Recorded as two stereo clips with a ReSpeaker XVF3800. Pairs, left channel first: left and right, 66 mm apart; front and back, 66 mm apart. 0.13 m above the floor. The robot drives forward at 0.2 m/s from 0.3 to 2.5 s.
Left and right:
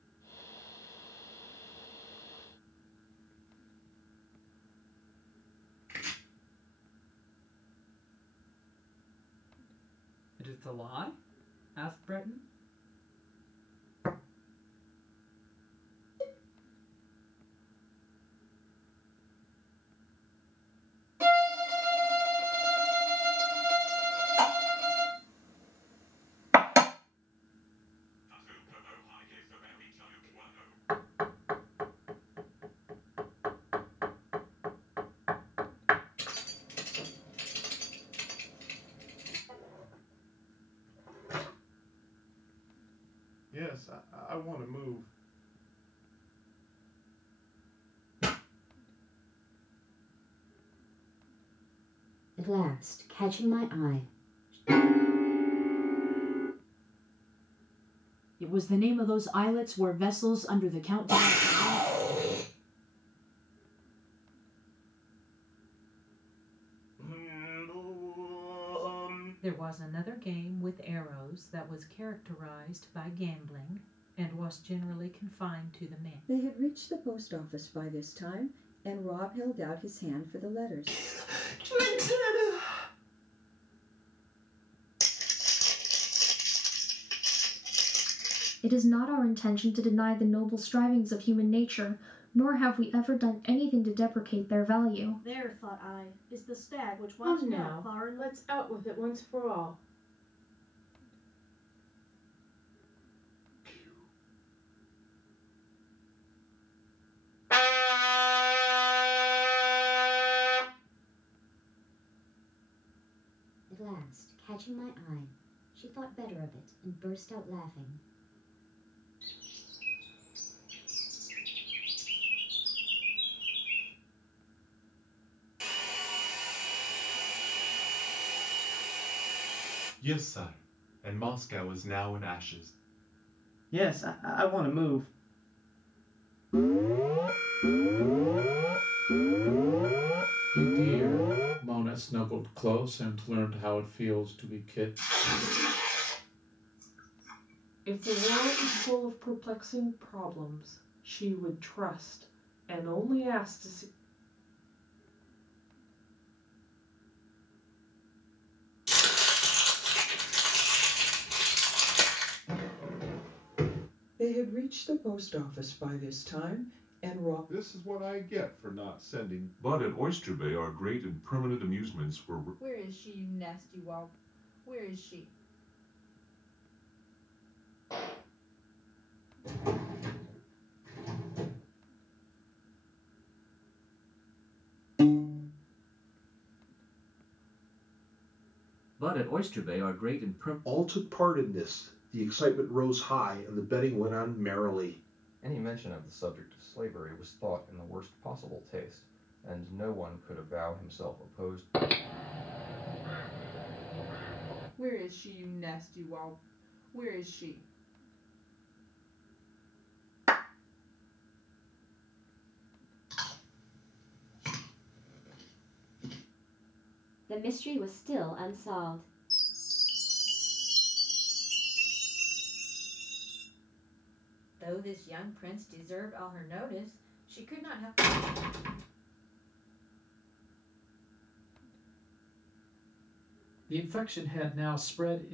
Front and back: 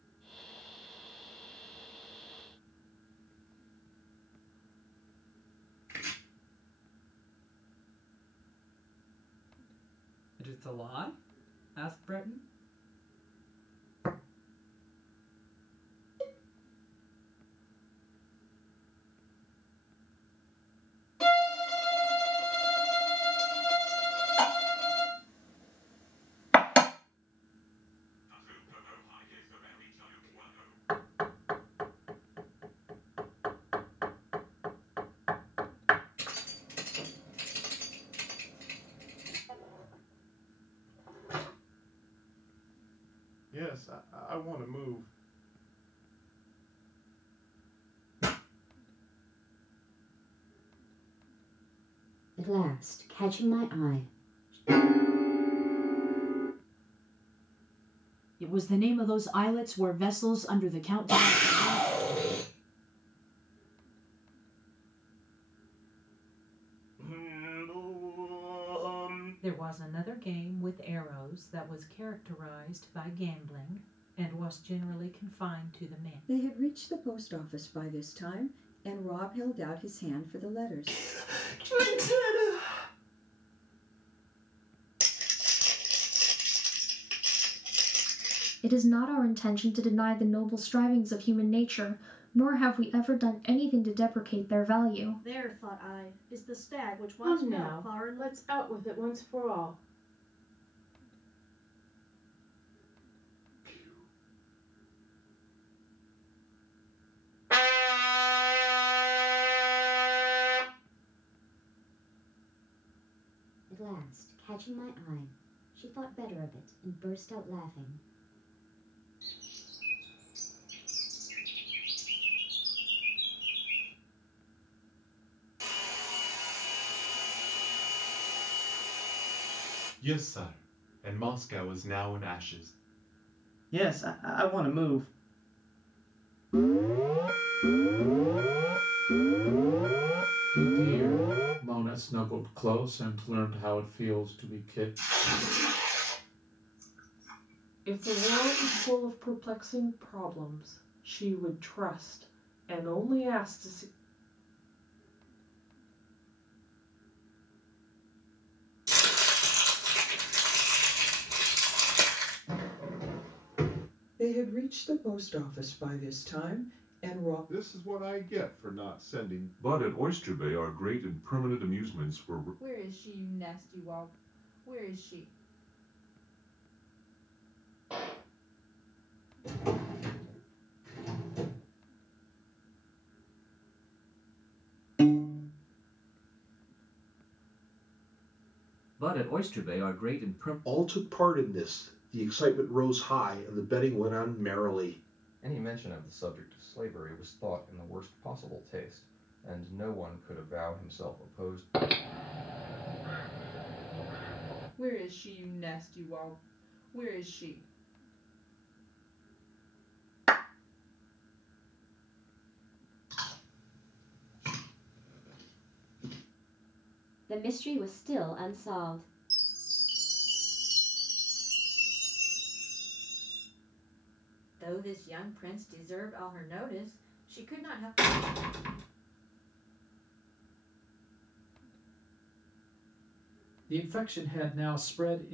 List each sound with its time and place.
5.9 s chopping: 135° right, 1.3 m
10.4 s a man speaking: 95° right, 1.1 m
14.0 s tapping: 105° right, 1.1 m
16.2 s a cowbell: 100° left, 0.7 m
21.2 s a violin: 75° right, 0.7 m
24.4 s cutlery clinking: 70° right, 1.2 m
28.3 s whispering: 165° right, 1.9 m
30.9 s knocking: 80° right, 0.9 m
36.2 s keys jangling: 140° left, 1.6 m
39.5 s a drawer: 125° right, 1.9 m
43.5 s a man speaking: 125° right, 1.4 m
48.2 s a pop: 160° right, 1.5 m
52.4 s a woman speaking: 140° right, 1.4 m
54.7 s a piano: 165° left, 1.9 m
58.4 s a woman speaking: 85° right, 1.6 m
61.1 s a scream: 70° right, 1.7 m
67.0 s singing: 125° left, 0.7 m
69.4 s a woman speaking: 140° right, 1.2 m
76.3 s a woman speaking: 75° right, 1.4 m
80.9 s a sneeze: 135° right, 1.9 m
85.0 s crumpling: 115° left, 1.2 m
88.6 s a woman speaking: 65° left, 1.1 m
95.2 s a woman speaking: 110° left, 1.8 m
97.2 s a woman speaking: 160° left, 1.7 m
103.7 s whispering: 160° left, 1.5 m
107.5 s a trumpet: 130° left, 1.4 m
113.7 s a woman speaking: 165° right, 1.8 m
119.2 s a bird: 150° left, 1.1 m
125.6 s a hair dryer: 165° right, 0.8 m
130.0 s a man speaking: 130° left, 1.5 m
133.7 s a man speaking: 75° left, 1.2 m
136.5 s an alarm: 105° left, 2 m
140.5 s a man speaking: 175° left, 1.6 m
145.0 s tearing paper: 150° left, 2.5 m
147.9 s a woman speaking: 135° left, 1.7 m
158.9 s chopping: 175° right, 1.3 m
162.5 s footsteps: 170° left, 1.5 m; by 163.9 s 125° right, 1.5 m
164.2 s a woman speaking: 135° right, 2 m
167.5 s a man speaking: 145° right, 1.6 m
169.6 s a man speaking: 170° right, 1.5 m
172.6 s a woman speaking: 165° left, 1.5 m
177.9 s a gunshot: 110° left, 1.1 m
179.4 s a drawer: 100° right, 1.6 m
185.0 s a piano: 70° right, 1.2 m
189.0 s a man speaking: 125° right, 1.4 m
190.7 s a man speaking: 115° right, 1.4 m
195.4 s a man speaking: 145° right, 2.0 m
201.7 s breathing: 115° left, 1.5 m
204.8 s a woman speaking: 90° right, 1.5 m
210.3 s a clap: 85° right, 1.4 m
213.1 s chewing: 165° right, 2 m
217.3 s a woman speaking: 75° left, 1.6 m
219.3 s a chime: straight behind, 1.6 m
224.6 s a woman speaking: 125° right, 1.8 m
228.0 s a door slam: 115° right, 1.4 m
233.7 s a man speaking: 130° right, 1.7 m